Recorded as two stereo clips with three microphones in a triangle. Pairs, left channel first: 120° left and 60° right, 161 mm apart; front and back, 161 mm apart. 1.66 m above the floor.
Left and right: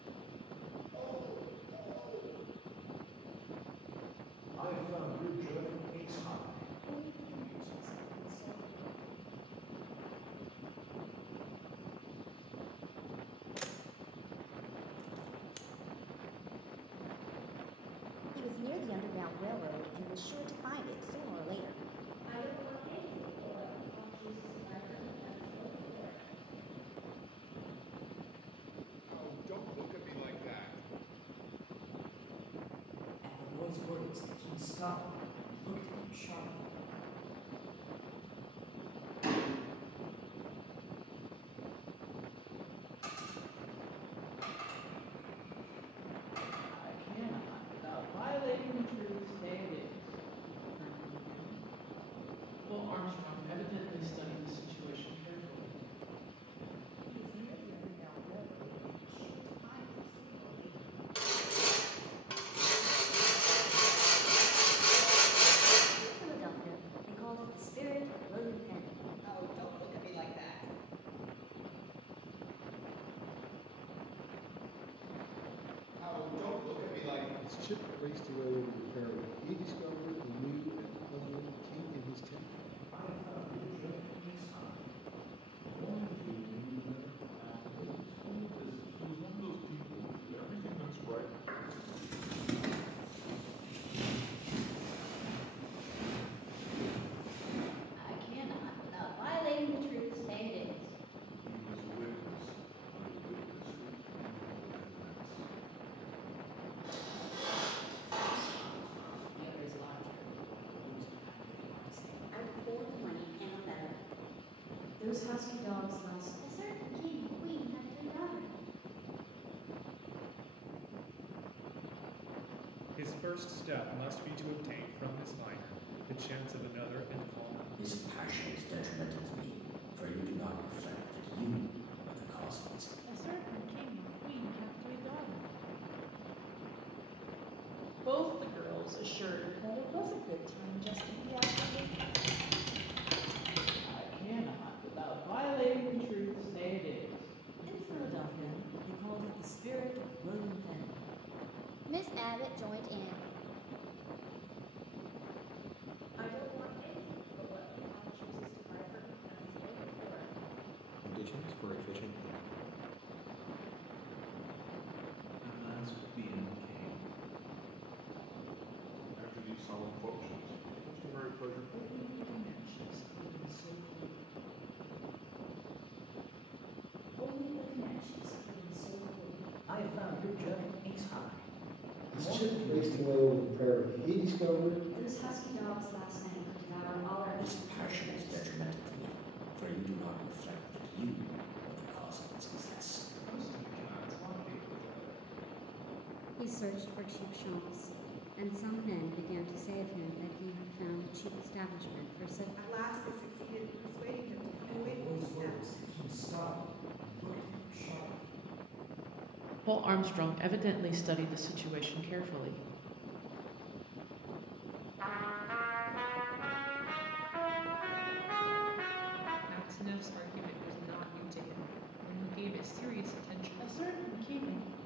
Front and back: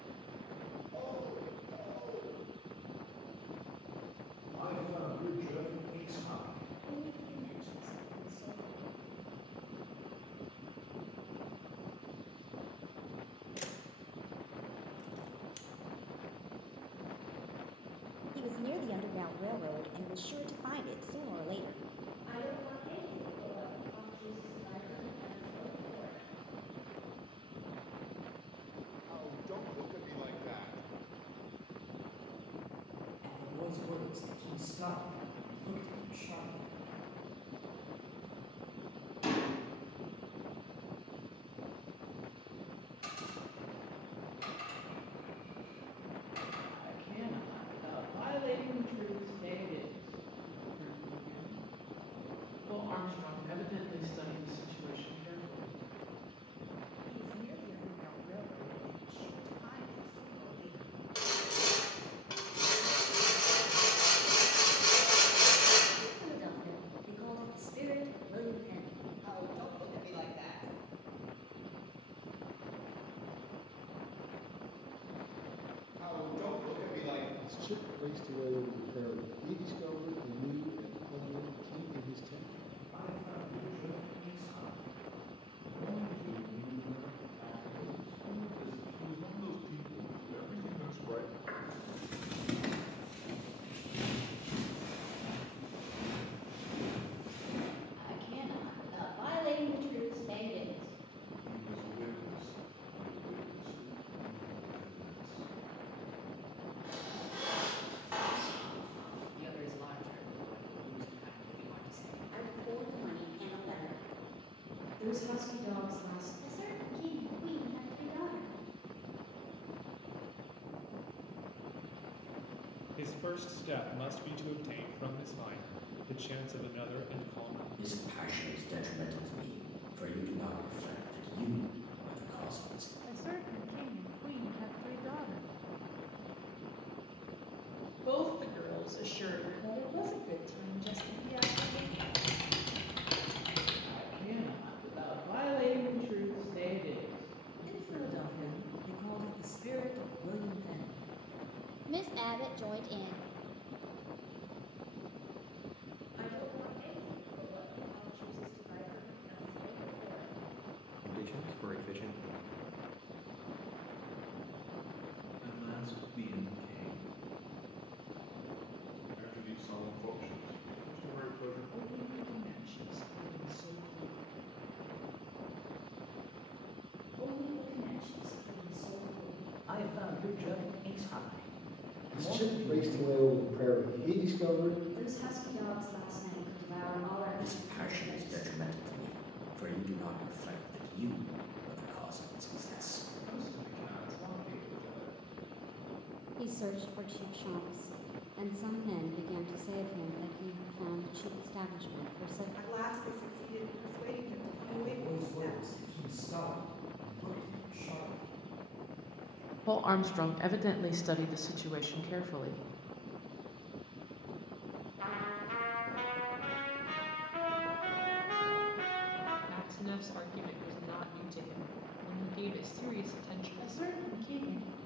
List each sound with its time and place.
0.9 s a bird: 90° right, 2 m
4.6 s a man speaking: 160° right, 3.5 m
6.8 s a woman speaking: 100° left, 1.7 m
13.6 s a camera shutter: 35° left, 0.5 m
18.4 s a woman speaking: 120° right, 0.5 m
22.3 s a woman speaking: 80° right, 2.5 m
29.1 s a man speaking: 115° left, 0.7 m
33.2 s a man speaking: 155° left, 2 m
39.2 s a door slam: 50° right, 1.7 m
43.0 s a dropped coin: 175° right, 2.5 m
46.7 s a woman speaking: 175° right, 0.8 m
52.7 s a woman speaking: 105° right, 3 m
57.1 s a woman speaking: 95° right, 1.0 m
61.1 s sawing: 65° left, 1.1 m
66.0 s a woman speaking: 160° right, 1.4 m
69.2 s a man speaking: 115° left, 1.7 m
76.0 s a man speaking: 115° right, 3.5 m
77.4 s a man speaking: 120° left, 0.8 m
82.9 s a man speaking: 125° right, 3 m
89.0 s a man speaking: 65° left, 1.3 m
91.5 s footsteps: 115° left, 2 m; by 97.8 s 70° right, 7 m
98.0 s a woman speaking: 130° left, 1.9 m
101.4 s a man speaking: 160° right, 3.5 m
106.8 s a squeak: 105° right, 1.5 m
109.4 s a man speaking: 85° left, 2.5 m
112.3 s a woman speaking: 120° left, 3 m
114.9 s a woman speaking: 175° left, 2.5 m
116.4 s a woman speaking: 125° right, 2 m
123.0 s a man speaking: 45° right, 0.7 m
127.8 s a man speaking: 120° right, 1.8 m
133.1 s a woman speaking: 105° right, 0.6 m
138.1 s a woman speaking: straight ahead, 0.9 m
140.9 s typing on a keyboard: 45° right, 0.8 m
143.8 s a woman speaking: 170° left, 0.7 m
147.7 s a woman speaking: 15° right, 1.1 m
151.9 s a woman speaking: 120° right, 0.5 m
156.2 s a woman speaking: 175° right, 1.9 m
161.0 s a man speaking: 110° left, 0.6 m
165.4 s a man speaking: 75° right, 1.2 m
169.2 s a man speaking: 5° left, 0.7 m
171.7 s a woman speaking: 95° left, 1.4 m
177.2 s a woman speaking: 165° right, 3.5 m
179.7 s a man speaking: 100° left, 1.5 m
182.1 s a man speaking: 100° right, 2 m
184.8 s a woman speaking: 125° left, 2 m
187.4 s a man speaking: 105° right, 1.0 m
193.2 s a man speaking: 110° left, 2.5 m
196.4 s a woman speaking: 125° left, 0.6 m
202.6 s a woman speaking: 50° right, 1.4 m
204.7 s a man speaking: 60° right, 1.8 m
209.7 s a woman speaking: 70° right, 0.5 m
215.0 s a trumpet: 140° right, 1.1 m
219.5 s a woman speaking: 65° right, 0.8 m
223.6 s a woman speaking: 60° left, 1.0 m